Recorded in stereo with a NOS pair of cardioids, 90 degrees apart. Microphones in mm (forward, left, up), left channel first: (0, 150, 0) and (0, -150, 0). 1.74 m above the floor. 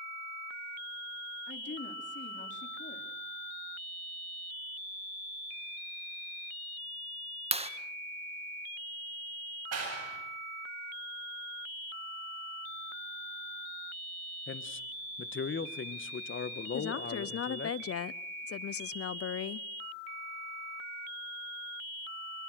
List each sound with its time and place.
1.5 s a woman speaking: 35° left, 4 m
7.5 s a clap: 20° right, 1.7 m
9.7 s a clap: 55° right, 8 m
14.5 s a man speaking: 40° left, 1.6 m
16.7 s a woman speaking: 50° left, 0.7 m